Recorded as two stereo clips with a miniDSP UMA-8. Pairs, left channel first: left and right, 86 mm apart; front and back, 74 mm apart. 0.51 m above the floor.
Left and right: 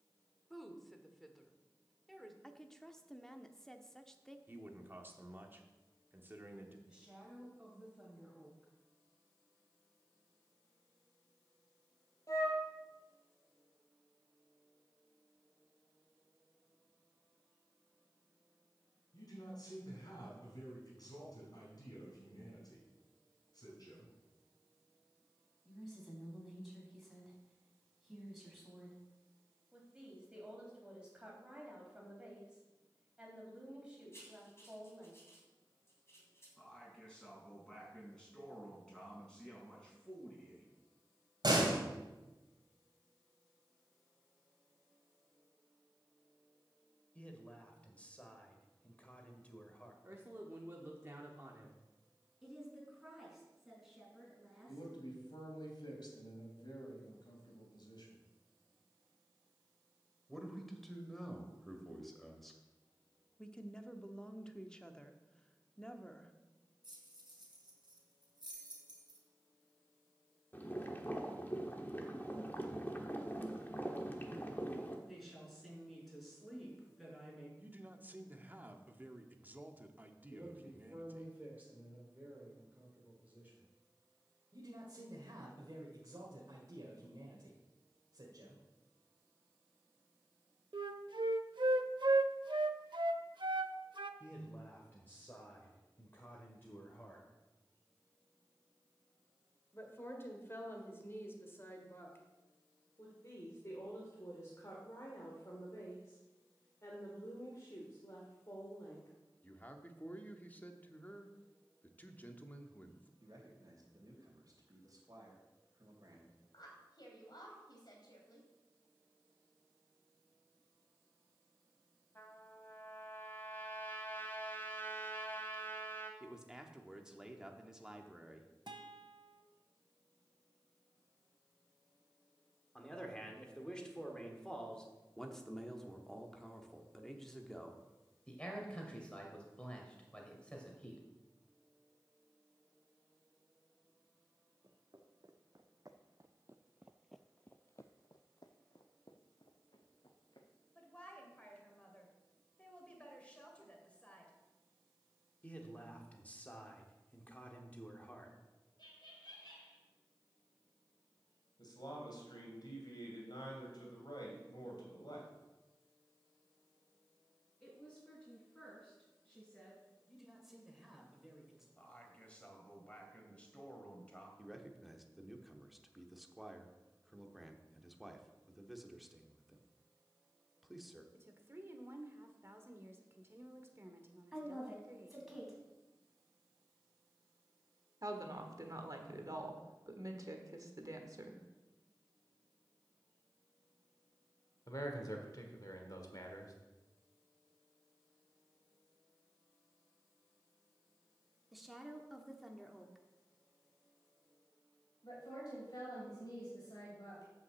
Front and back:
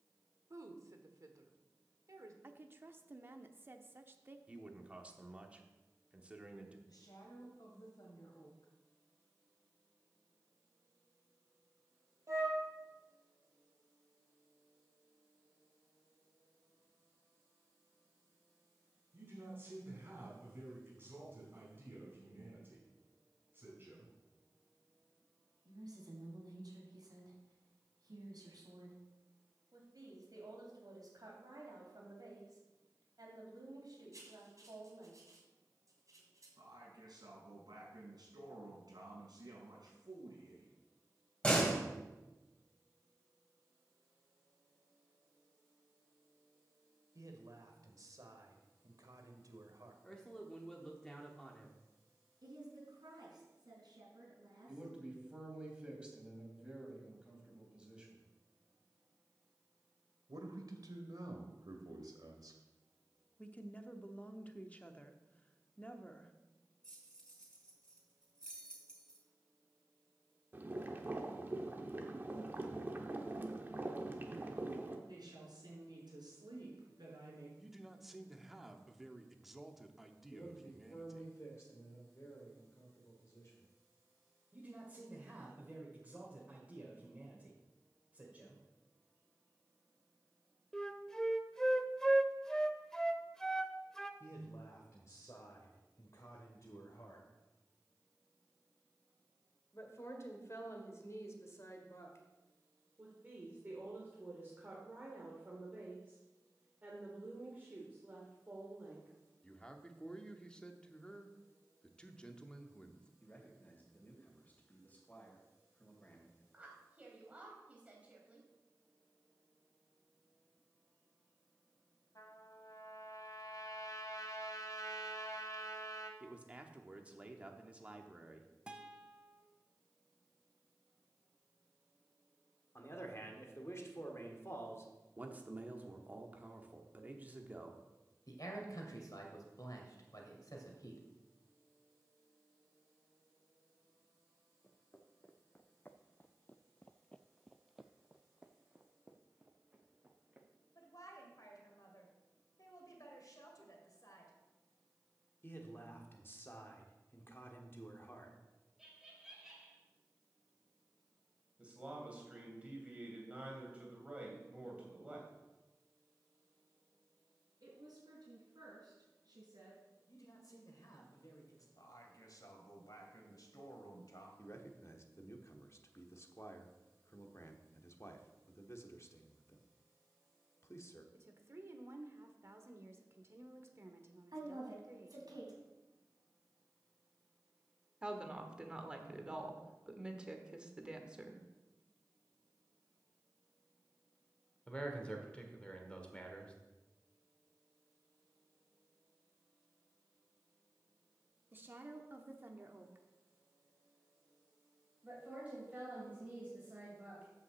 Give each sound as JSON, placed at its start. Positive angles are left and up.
{"t": 0.5, "sound": "a woman speaking", "azimuth_deg": 180, "distance_m": 1.2}
{"t": 2.4, "sound": "a woman speaking", "azimuth_deg": 170, "distance_m": 0.7}
{"t": 4.5, "sound": "a man speaking", "azimuth_deg": -125, "distance_m": 1.1}
{"t": 6.9, "sound": "a woman speaking", "azimuth_deg": -5, "distance_m": 2.0}
{"t": 12.3, "sound": "a flute", "azimuth_deg": 135, "distance_m": 3.0}
{"t": 19.1, "sound": "a man speaking", "azimuth_deg": 125, "distance_m": 4.5}
{"t": 25.6, "sound": "a woman speaking", "azimuth_deg": 180, "distance_m": 4.0}
{"t": 29.7, "sound": "a woman speaking", "azimuth_deg": -165, "distance_m": 3.5}
{"t": 34.1, "sound": "writing", "azimuth_deg": 145, "distance_m": 2.5}
{"t": 36.6, "sound": "a man speaking", "azimuth_deg": 170, "distance_m": 5.0}
{"t": 41.4, "sound": "a door slam", "azimuth_deg": -75, "distance_m": 2.5}
{"t": 47.1, "sound": "a man speaking", "azimuth_deg": 160, "distance_m": 1.6}
{"t": 50.0, "sound": "a man speaking", "azimuth_deg": -70, "distance_m": 1.0}
{"t": 52.4, "sound": "a woman speaking", "azimuth_deg": -175, "distance_m": 5.5}
{"t": 54.7, "sound": "a man speaking", "azimuth_deg": 105, "distance_m": 2.5}
{"t": 60.3, "sound": "a man speaking", "azimuth_deg": 180, "distance_m": 1.7}
{"t": 63.4, "sound": "a woman speaking", "azimuth_deg": 30, "distance_m": 0.7}
{"t": 66.8, "sound": "keys jangling", "azimuth_deg": -80, "distance_m": 3.0}
{"t": 70.5, "sound": "boiling", "azimuth_deg": 140, "distance_m": 1.0}
{"t": 75.1, "sound": "a woman speaking", "azimuth_deg": 175, "distance_m": 5.0}
{"t": 77.6, "sound": "a man speaking", "azimuth_deg": -100, "distance_m": 0.8}
{"t": 80.3, "sound": "a man speaking", "azimuth_deg": -30, "distance_m": 1.9}
{"t": 84.5, "sound": "a man speaking", "azimuth_deg": -115, "distance_m": 1.6}
{"t": 90.7, "sound": "a flute", "azimuth_deg": -80, "distance_m": 0.6}
{"t": 94.2, "sound": "a man speaking", "azimuth_deg": 30, "distance_m": 1.5}
{"t": 99.7, "sound": "a woman speaking", "azimuth_deg": 35, "distance_m": 1.7}
{"t": 103.0, "sound": "a woman speaking", "azimuth_deg": 125, "distance_m": 1.7}
{"t": 109.4, "sound": "a man speaking", "azimuth_deg": 60, "distance_m": 0.8}
{"t": 113.2, "sound": "a man speaking", "azimuth_deg": -60, "distance_m": 3.0}
{"t": 116.5, "sound": "a woman speaking", "azimuth_deg": 110, "distance_m": 3.0}
{"t": 122.2, "sound": "a trumpet", "azimuth_deg": 25, "distance_m": 1.3}
{"t": 126.2, "sound": "a man speaking", "azimuth_deg": -155, "distance_m": 1.0}
{"t": 128.7, "sound": "a guitar", "azimuth_deg": -105, "distance_m": 0.8}
{"t": 132.8, "sound": "a man speaking", "azimuth_deg": 15, "distance_m": 1.4}
{"t": 135.2, "sound": "a man speaking", "azimuth_deg": 165, "distance_m": 1.1}
{"t": 138.3, "sound": "a man speaking", "azimuth_deg": 15, "distance_m": 2.5}
{"t": 144.6, "sound": "footsteps", "azimuth_deg": -60, "distance_m": 1.7}
{"t": 150.8, "sound": "a woman speaking", "azimuth_deg": 15, "distance_m": 2.5}
{"t": 155.4, "sound": "a man speaking", "azimuth_deg": 30, "distance_m": 1.4}
{"t": 158.8, "sound": "laughter", "azimuth_deg": 100, "distance_m": 3.0}
{"t": 161.6, "sound": "a man speaking", "azimuth_deg": 110, "distance_m": 2.5}
{"t": 167.6, "sound": "a woman speaking", "azimuth_deg": 170, "distance_m": 4.5}
{"t": 170.1, "sound": "a man speaking", "azimuth_deg": -5, "distance_m": 2.5}
{"t": 171.8, "sound": "a man speaking", "azimuth_deg": 15, "distance_m": 2.0}
{"t": 174.4, "sound": "a man speaking", "azimuth_deg": 0, "distance_m": 0.9}
{"t": 181.1, "sound": "a woman speaking", "azimuth_deg": -140, "distance_m": 1.2}
{"t": 184.3, "sound": "a woman speaking", "azimuth_deg": -175, "distance_m": 3.5}
{"t": 188.0, "sound": "a woman speaking", "azimuth_deg": -110, "distance_m": 1.3}
{"t": 194.7, "sound": "a man speaking", "azimuth_deg": 70, "distance_m": 1.5}
{"t": 201.5, "sound": "a woman speaking", "azimuth_deg": 180, "distance_m": 0.9}
{"t": 205.0, "sound": "a woman speaking", "azimuth_deg": 115, "distance_m": 3.0}